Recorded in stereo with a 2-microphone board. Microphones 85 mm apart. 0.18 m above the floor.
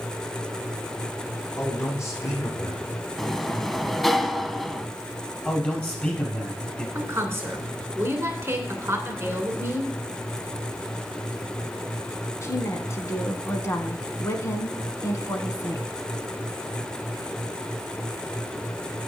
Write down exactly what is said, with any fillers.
Oh, don't speak of them. Oh, don't speak of them. Oh, come, sir. Will you not take a pot of ale with me? He meant to do or die with him and for his sake.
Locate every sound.
1.6 s a man speaking: 35° left (ahead or behind), 6 m
3.2 s a sliding door: centre (ahead or behind), 0.7 m
5.5 s a man speaking: 15° left (ahead or behind), 5 m
7.0 s a woman speaking: 30° right (ahead or behind), 2.5 m
12.4 s a woman speaking: 35° left (ahead or behind), 1.6 m